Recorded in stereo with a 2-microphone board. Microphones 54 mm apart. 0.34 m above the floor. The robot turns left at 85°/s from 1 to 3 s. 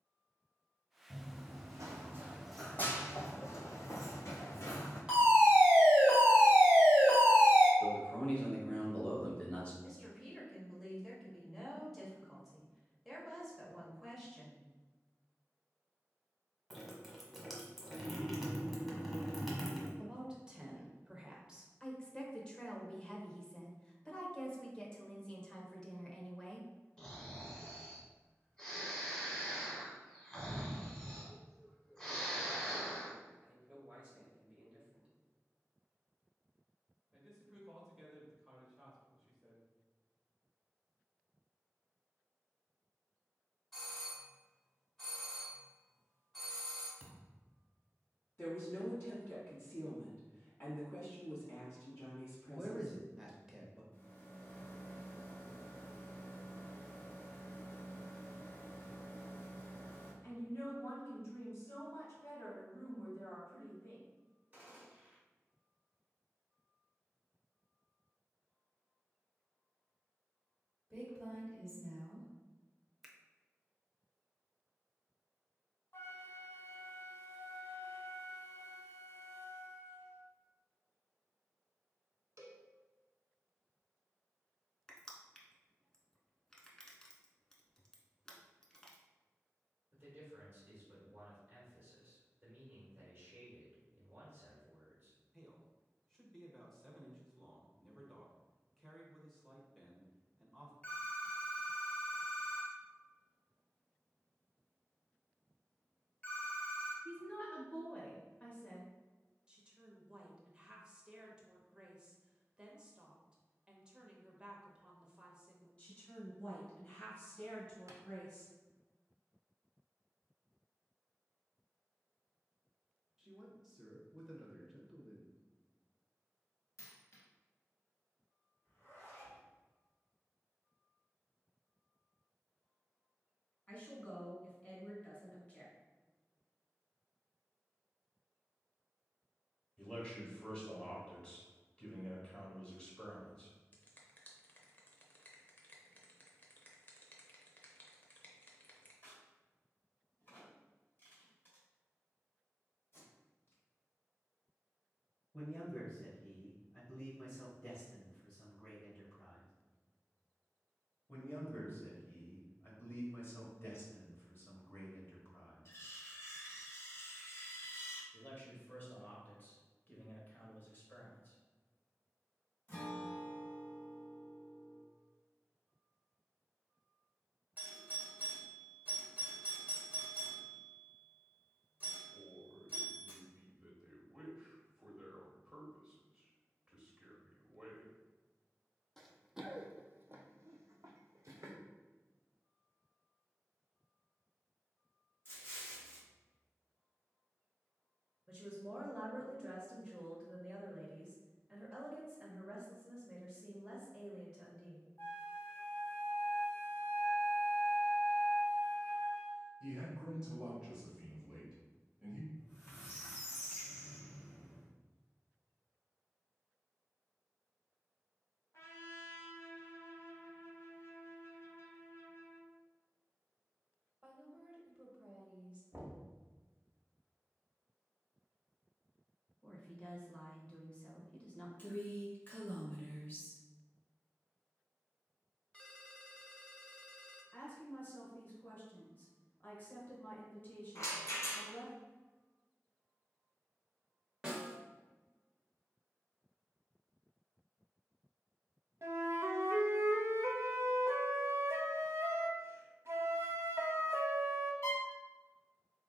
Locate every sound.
1.1 s running footsteps: 20° right (ahead or behind), 1.1 m; by 5.0 s 70° left (ahead or behind), 1.4 m
5.1 s a fire alarm: 15° right (ahead or behind), 1.8 m
7.8 s a man speaking: 20° left (ahead or behind), 1.1 m
9.8 s a woman speaking: 5° right (ahead or behind), 1.1 m
16.7 s dripping: 5° left (ahead or behind), 1.2 m
20.0 s a woman speaking: 15° right (ahead or behind), 0.8 m
21.8 s a woman speaking: 15° left (ahead or behind), 0.8 m
27.0 s snoring: 15° left (ahead or behind), 1.2 m
33.4 s a man speaking: 25° right (ahead or behind), 1.7 m
37.1 s a man speaking: 5° right (ahead or behind), 1.4 m
43.7 s a doorbell: 10° left (ahead or behind), 1.3 m
47.0 s a thud: 20° right (ahead or behind), 1.2 m
48.4 s a woman speaking: 50° left (ahead or behind), 2.0 m
52.5 s a man speaking: 10° right (ahead or behind), 0.8 m
53.9 s a rattle: 35° left (ahead or behind), 1.1 m
60.2 s a woman speaking: 55° left (ahead or behind), 1.8 m
64.5 s a gunshot: 30° right (ahead or behind), 1.6 m
70.9 s a woman speaking: 10° right (ahead or behind), 1.4 m
73.0 s a finger snap: 5° right (ahead or behind), 0.7 m
75.9 s a flute: 55° left (ahead or behind), 0.6 m
82.4 s a cowbell: 75° right (ahead or behind), 0.8 m
84.9 s crushing: 15° left (ahead or behind), 0.8 m
89.9 s a man speaking: 30° right (ahead or behind), 1.6 m
95.3 s a man speaking: 5° left (ahead or behind), 1.0 m
100.8 s a phone ringing: 25° left (ahead or behind), 1.0 m
107.0 s a woman speaking: 25° left (ahead or behind), 0.9 m
109.5 s a woman speaking: 20° right (ahead or behind), 0.8 m
115.8 s a woman speaking: 20° left (ahead or behind), 1.9 m
117.9 s tapping: 65° right (ahead or behind), 0.9 m
123.2 s a man speaking: 5° right (ahead or behind), 0.8 m
126.8 s a dropped coin: 65° left (ahead or behind), 1.5 m
128.7 s a zipper: 50° left (ahead or behind), 1.6 m
133.7 s a woman speaking: 25° left (ahead or behind), 1.6 m
139.8 s a man speaking: 15° left (ahead or behind), 1.3 m
143.7 s a finger snap: 30° left (ahead or behind), 0.7 m
149.0 s a crack: 40° left (ahead or behind), 1.8 m
152.9 s tape being pulled: 45° left (ahead or behind), 1.7 m
155.3 s a man speaking: 25° left (ahead or behind), 1.9 m
161.1 s a man speaking: 45° left (ahead or behind), 1.4 m
165.7 s cutlery clinking: 50° left (ahead or behind), 0.7 m
168.1 s a man speaking: 35° left (ahead or behind), 1.2 m
172.7 s a guitar: 35° left (ahead or behind), 2.0 m
177.6 s a doorbell: 30° right (ahead or behind), 1.8 m
182.1 s a man speaking: 15° right (ahead or behind), 1.2 m
189.0 s running footsteps: 10° left (ahead or behind), 0.7 m; by 191.6 s 75° right (ahead or behind), 1.3 m
195.2 s an explosion: 40° left (ahead or behind), 1.9 m
198.3 s a woman speaking: 15° right (ahead or behind), 0.9 m
205.0 s a flute: 45° left (ahead or behind), 0.7 m
209.6 s a man speaking: 10° right (ahead or behind), 1.6 m
212.3 s a squeak: 40° left (ahead or behind), 1.3 m
218.5 s a trumpet: 55° left (ahead or behind), 0.7 m
224.0 s a woman speaking: 25° right (ahead or behind), 1.3 m
225.7 s knocking: 40° right (ahead or behind), 1.2 m
229.4 s a woman speaking: 20° left (ahead or behind), 1.0 m
231.6 s a woman speaking: 35° left (ahead or behind), 1.1 m
235.5 s a ringtone: 20° left (ahead or behind), 0.9 m
237.3 s a woman speaking: 35° left (ahead or behind), 1.0 m
240.8 s a rattle: 75° left (ahead or behind), 1.4 m
244.2 s a snare drum: 15° right (ahead or behind), 1.2 m
248.8 s a flute: 55° right (ahead or behind), 0.5 m
254.6 s a violin: 75° left (ahead or behind), 0.9 m